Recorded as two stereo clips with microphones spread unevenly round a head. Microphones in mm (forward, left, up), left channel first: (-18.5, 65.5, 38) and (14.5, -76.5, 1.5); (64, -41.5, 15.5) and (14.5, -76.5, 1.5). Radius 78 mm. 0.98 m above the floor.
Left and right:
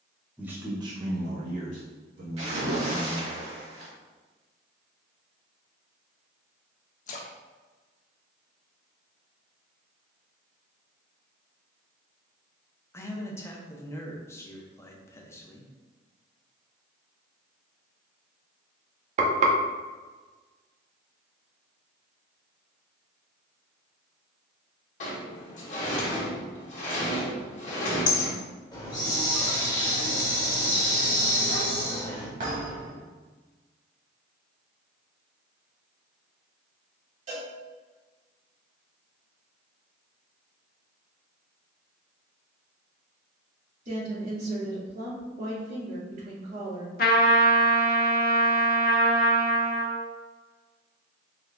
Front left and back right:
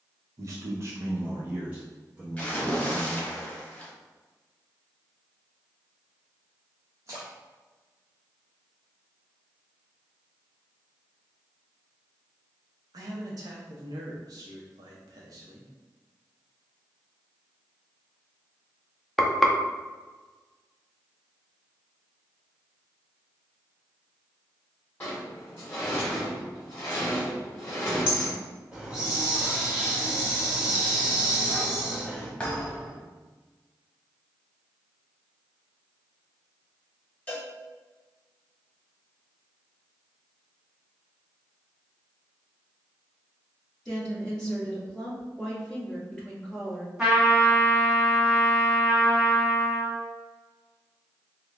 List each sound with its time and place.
0.4 s a man speaking: 150° right, 0.8 m; by 3.3 s 60° right, 1.8 m
2.4 s a splash: 40° right, 1.6 m
7.1 s a splash: 145° left, 0.5 m
12.9 s a man speaking: straight behind, 0.7 m
19.2 s frying: 55° right, 0.7 m
25.0 s a sliding door: 95° left, 0.8 m
28.7 s a hiss: 120° left, 0.9 m
32.4 s a thud: 35° right, 1.3 m
37.3 s a cowbell: 40° right, 1.6 m
43.9 s a woman speaking: 50° right, 1.7 m
47.0 s a trumpet: 125° left, 0.7 m